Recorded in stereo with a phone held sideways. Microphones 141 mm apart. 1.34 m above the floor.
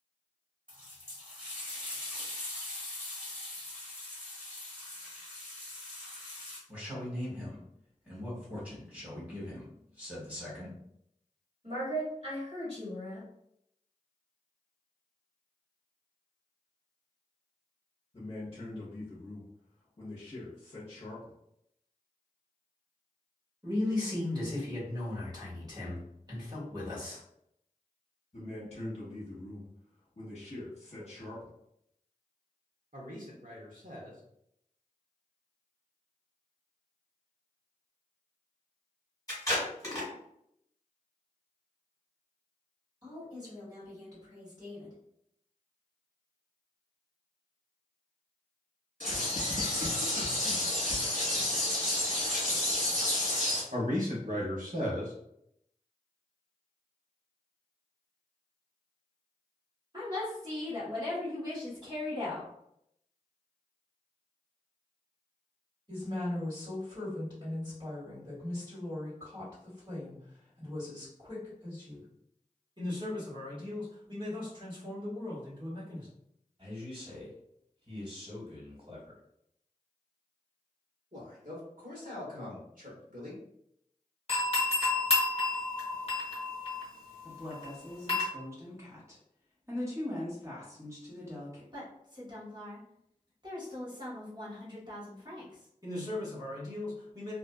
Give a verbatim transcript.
"What shall we name him, and what fortune shall we give him?" said the second. "Margaret, I heard you were up." The man turned to leave the room when the sheriff said sharply, "Really seemed as if he had known our Tiny Tim and felt with us." The man turned to leave the room when the sheriff said sharply, A recent writer says, All Israel now began to praise David. A recent writer says, I must see that whatever you wish is carried out. His manner was so fervent and inspiring that Mister Lorry caught the flame and was as quick as you. In the service of our ideals, we may thus transform the world into a mechanism. As you say, he is so good and clever. Why, of course I'll come, chirped Billy. The blood vessels exposed and cut, and the two ends fastened to the delicate... But, said Danglars, there is still a sum of one hundred thousand francs. In the service of our ideals, we may...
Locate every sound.
0.7 s a running tap: 80° right, 1.5 m
6.7 s a man speaking: 10° right (ahead or behind), 1.5 m
11.6 s a woman speaking: 45° right (ahead or behind), 1.7 m
18.1 s a man speaking: 40° left (ahead or behind), 0.9 m
23.6 s a man speaking: 30° right (ahead or behind), 1.4 m
28.3 s a man speaking: 50° left (ahead or behind), 1.1 m
32.9 s a man speaking: 70° right (ahead or behind), 0.6 m
39.3 s tape being pulled: 25° left (ahead or behind), 1.7 m
43.0 s a woman speaking: 25° right (ahead or behind), 1.7 m
49.0 s a bird: 70° right (ahead or behind), 1.3 m
53.7 s a man speaking: 70° right (ahead or behind), 0.9 m
59.9 s a woman speaking: 30° right (ahead or behind), 1.0 m
65.9 s a woman speaking: 30° right (ahead or behind), 1.8 m
72.8 s a man speaking: 35° right (ahead or behind), 1.5 m
76.6 s a man speaking: 35° right (ahead or behind), 1.9 m
81.1 s a man speaking: 75° right (ahead or behind), 1.3 m
84.3 s a doorbell: 45° left (ahead or behind), 1.0 m
87.2 s a woman speaking: 20° right (ahead or behind), 1.2 m
91.7 s a woman speaking: 30° right (ahead or behind), 1.1 m
95.8 s a man speaking: 25° right (ahead or behind), 1.3 m